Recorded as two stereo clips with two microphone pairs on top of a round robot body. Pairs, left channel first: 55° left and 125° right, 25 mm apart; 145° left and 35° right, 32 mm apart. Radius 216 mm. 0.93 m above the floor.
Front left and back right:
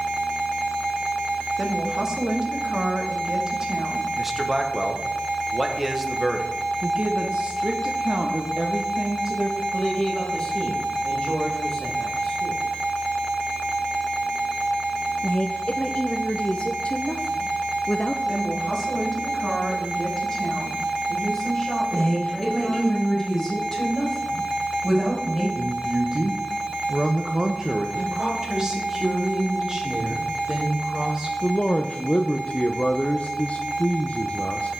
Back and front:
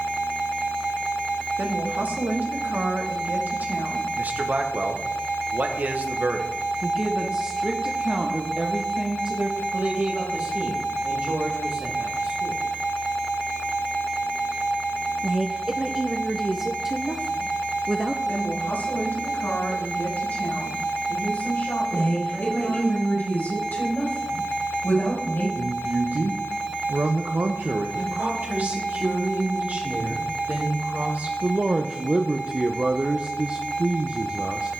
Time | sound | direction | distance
1.6 | a woman speaking | 65° right | 1.9 m
4.2 | a man speaking | 45° right | 1.4 m
6.8 | a woman speaking | 85° right | 1.2 m
9.7 | a man speaking | 15° right | 1.6 m
15.2 | a woman speaking | 35° left | 1.0 m
18.3 | a woman speaking | 140° left | 5 m
21.9 | a woman speaking | 125° left | 5 m
25.6 | a man speaking | 50° right | 0.9 m
28.0 | a woman speaking | 65° right | 3 m
31.4 | a man speaking | 20° left | 0.8 m